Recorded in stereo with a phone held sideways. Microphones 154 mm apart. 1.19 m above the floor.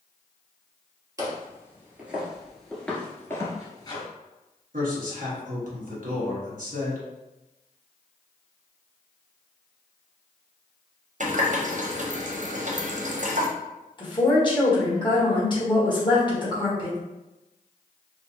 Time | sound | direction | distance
1.2 | footsteps | 20° right (ahead or behind) | 1.5 m
4.7 | a man speaking | 55° right (ahead or behind) | 1.7 m
11.2 | a running tap | 55° right (ahead or behind) | 0.7 m
14.0 | a woman speaking | 30° left (ahead or behind) | 1.5 m